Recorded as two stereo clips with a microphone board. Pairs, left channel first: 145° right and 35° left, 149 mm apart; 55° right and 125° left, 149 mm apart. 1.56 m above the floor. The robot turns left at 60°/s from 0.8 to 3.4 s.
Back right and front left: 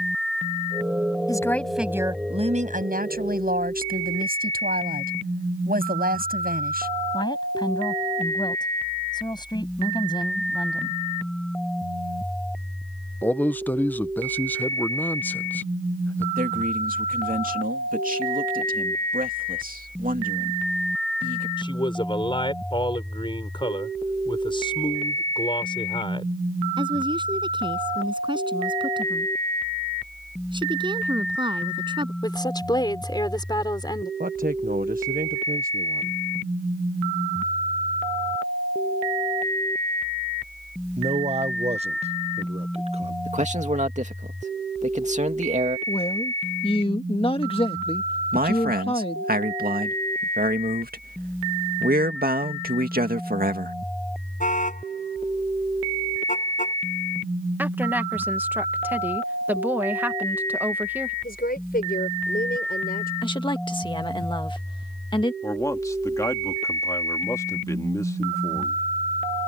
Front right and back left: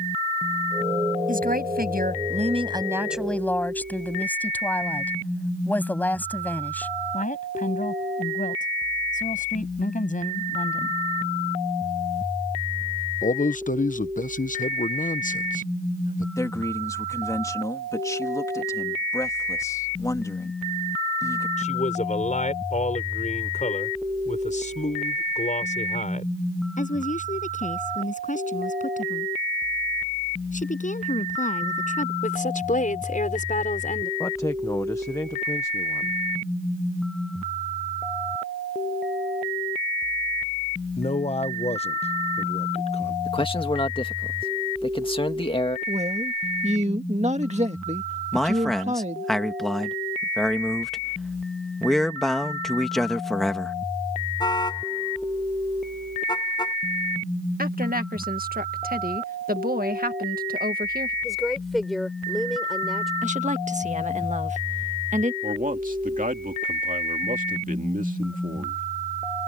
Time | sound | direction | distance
1.3 | a woman speaking | 150° left | ?
7.1 | a woman speaking | 85° right | ?
13.2 | a man speaking | 70° right | ?
16.4 | a man speaking | 15° left | ?
21.6 | a man speaking | 90° right | ?
26.8 | a woman speaking | 25° right | ?
32.2 | a woman speaking | 85° right | ?
34.2 | a man speaking | 15° left | ?
41.0 | a man speaking | 10° right | ?
43.2 | a man speaking | straight ahead | ?
45.9 | a man speaking | 165° left | ?
48.3 | a man speaking | 35° left | ?
54.4 | a car horn | 115° right | ?
57.6 | a woman speaking | 110° left | ?
61.2 | a woman speaking | 145° right | ?
63.2 | a woman speaking | 160° left | ?
65.4 | a man speaking | 145° left | ?